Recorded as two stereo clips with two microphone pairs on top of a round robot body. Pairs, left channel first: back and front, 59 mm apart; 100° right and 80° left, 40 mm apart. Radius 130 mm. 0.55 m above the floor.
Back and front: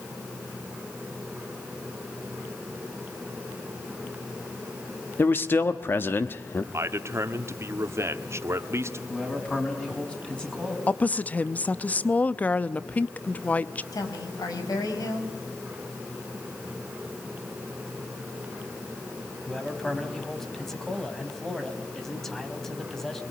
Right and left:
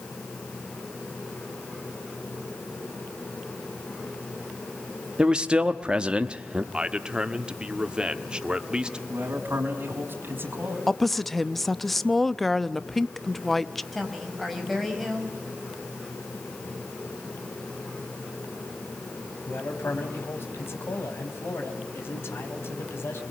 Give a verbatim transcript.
There was still a president. I determined to be revenged, or at least whoever permanently holds Pensacola. Opposite him sat a small girl in a pink and white. Tell me, are you very ill? Whoever permanently holds Pensacola and Florida is entitled to the possession.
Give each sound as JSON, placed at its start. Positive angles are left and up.
{"t": 5.2, "sound": "a man speaking", "azimuth_deg": 135, "distance_m": 1.1}
{"t": 6.7, "sound": "a man speaking", "azimuth_deg": 25, "distance_m": 2.0}
{"t": 9.1, "sound": "a man speaking", "azimuth_deg": 105, "distance_m": 4.5}
{"t": 10.9, "sound": "a woman speaking", "azimuth_deg": 170, "distance_m": 0.9}
{"t": 13.9, "sound": "a woman speaking", "azimuth_deg": 175, "distance_m": 5.0}
{"t": 19.4, "sound": "a man speaking", "azimuth_deg": -95, "distance_m": 4.0}